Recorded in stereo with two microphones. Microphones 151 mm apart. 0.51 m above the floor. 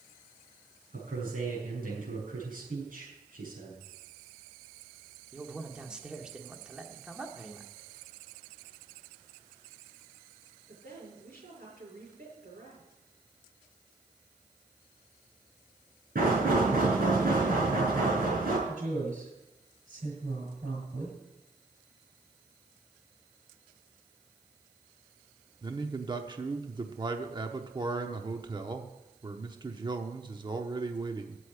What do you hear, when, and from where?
0.9 s a man speaking: 65° right (ahead or behind), 6 m
5.3 s a man speaking: 5° right (ahead or behind), 1.3 m
10.7 s a woman speaking: 70° right (ahead or behind), 6.5 m
16.1 s knocking: 70° right (ahead or behind), 6 m
18.7 s a woman speaking: 60° right (ahead or behind), 7 m
25.6 s a man speaking: 30° right (ahead or behind), 0.9 m